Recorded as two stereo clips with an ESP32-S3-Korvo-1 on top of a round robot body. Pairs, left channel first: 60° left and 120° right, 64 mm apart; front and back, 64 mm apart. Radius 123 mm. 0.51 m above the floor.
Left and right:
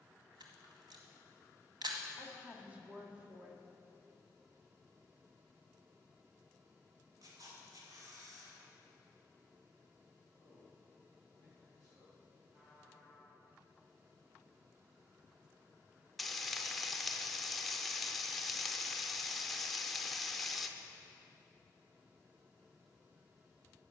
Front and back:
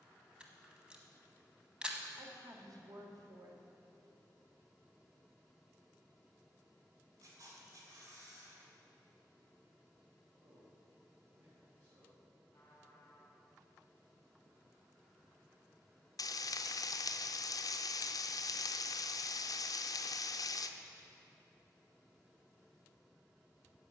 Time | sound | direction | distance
0.4 | a camera shutter | 105° right | 1.1 m
2.2 | a woman speaking | 175° left | 2.0 m
7.2 | a camera shutter | 150° right | 2.5 m
10.4 | a man speaking | 170° right | 4.5 m
12.5 | a trumpet | 60° right | 3.5 m
16.2 | frying | 30° right | 0.6 m